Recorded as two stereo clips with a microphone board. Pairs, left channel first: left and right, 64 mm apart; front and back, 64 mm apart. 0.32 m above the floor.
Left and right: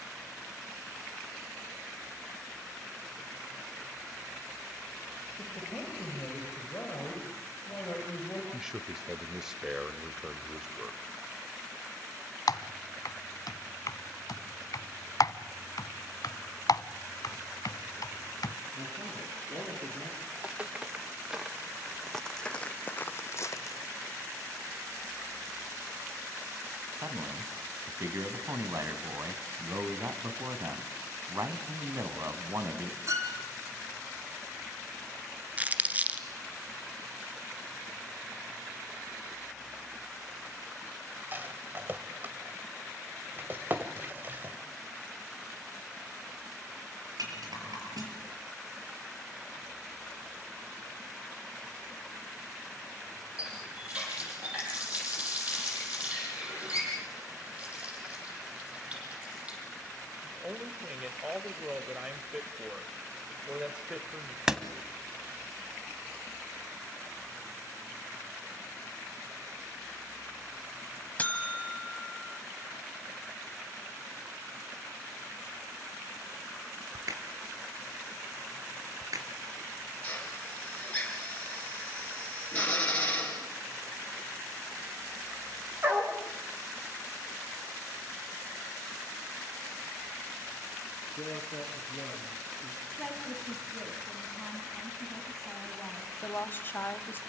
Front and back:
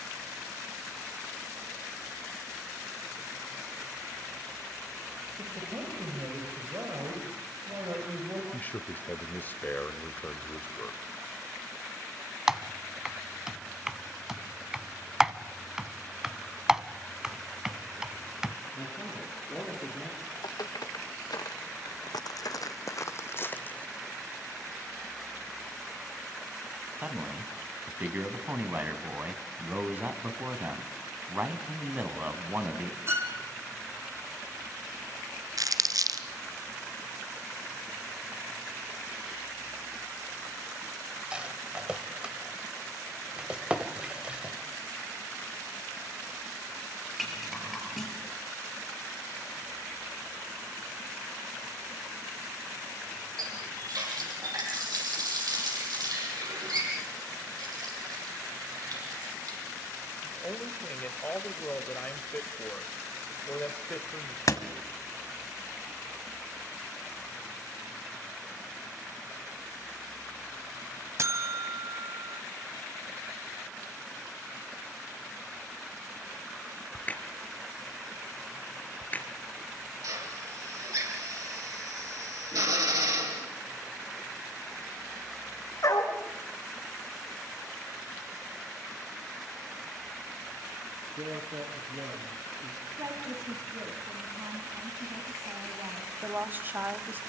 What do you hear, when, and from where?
5.4 s a man speaking: 145° left, 6 m
8.5 s a man speaking: 20° right, 1.0 m
12.5 s typing on a keyboard: 100° left, 0.8 m
18.7 s a man speaking: 95° right, 5.5 m
20.4 s footsteps: 20° right, 1.8 m; by 23.9 s 70° left, 0.9 m
27.0 s a man speaking: 125° right, 2.5 m
33.1 s a violin: 130° right, 3 m
35.6 s crumpling: 155° right, 1.4 m
41.3 s a rattle: 120° right, 1.8 m
47.2 s a rattle: 90° right, 7 m
53.4 s a running tap: 160° right, 8.5 m
60.2 s a man speaking: 30° right, 1.5 m
64.5 s a door slam: 15° right, 1.9 m
71.2 s a buzzer: 150° left, 1.8 m
76.9 s a crack: 65° right, 3 m
80.0 s a drill: 155° left, 5 m
85.8 s a dog barking: 35° right, 6.5 m
91.2 s a man speaking: 160° left, 5.5 m
93.0 s a woman speaking: 175° left, 3 m
96.2 s a woman speaking: 130° left, 1.6 m